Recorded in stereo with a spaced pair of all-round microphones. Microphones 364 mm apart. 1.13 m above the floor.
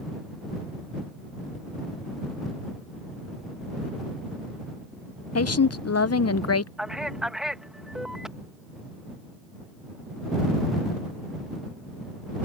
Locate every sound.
5.3 s a woman speaking: 45° left (ahead or behind)
6.8 s a man speaking: centre (ahead or behind)